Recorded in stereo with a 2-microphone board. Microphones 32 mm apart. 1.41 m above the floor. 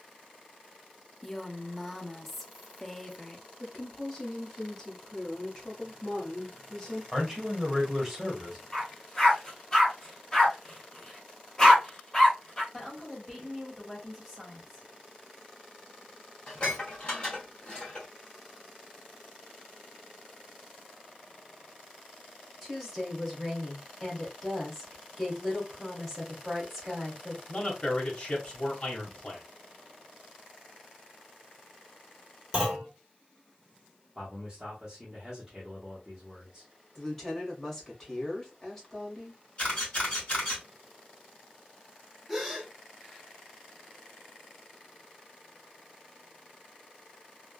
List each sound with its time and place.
1.2 s a woman speaking: 10° left (ahead or behind), 0.6 m
3.6 s a woman speaking: 15° left (ahead or behind), 1.3 m
7.1 s a man speaking: 5° right (ahead or behind), 1.4 m
8.7 s a dog barking: 20° left (ahead or behind), 2 m
12.7 s a woman speaking: 10° right (ahead or behind), 1.5 m
16.5 s dishes clattering: 30° left (ahead or behind), 2 m
22.6 s a woman speaking: 5° left (ahead or behind), 1.5 m
27.5 s a man speaking: 30° left (ahead or behind), 1.2 m
32.5 s a clunk: 25° right (ahead or behind), 1.2 m
34.1 s a man speaking: 15° right (ahead or behind), 1.1 m
37.0 s a woman speaking: 10° left (ahead or behind), 1.4 m
39.6 s a camera shutter: 35° left (ahead or behind), 1.9 m
42.3 s a gasp: 5° right (ahead or behind), 0.8 m